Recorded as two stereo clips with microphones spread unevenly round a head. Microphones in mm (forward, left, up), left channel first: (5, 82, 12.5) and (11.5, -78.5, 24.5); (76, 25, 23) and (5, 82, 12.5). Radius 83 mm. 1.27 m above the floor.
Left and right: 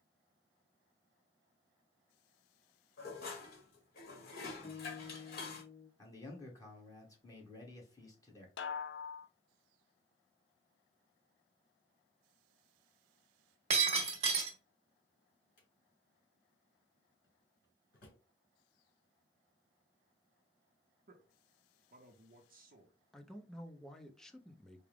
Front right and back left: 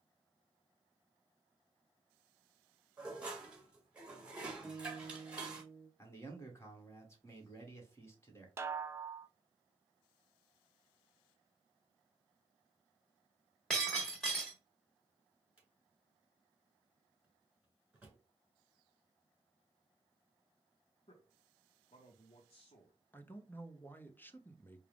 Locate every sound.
3.0 s dishes clattering: 60° left, 1.3 m
4.6 s a guitar: 50° left, 1.7 m
6.0 s a man speaking: 25° left, 1.3 m
8.6 s a snare drum: 75° left, 0.5 m
13.7 s breaking glass: 115° right, 1.1 m
15.6 s a drawer: 60° left, 2.5 m
21.1 s a man speaking: 65° right, 0.7 m
23.1 s a man speaking: 20° left, 0.6 m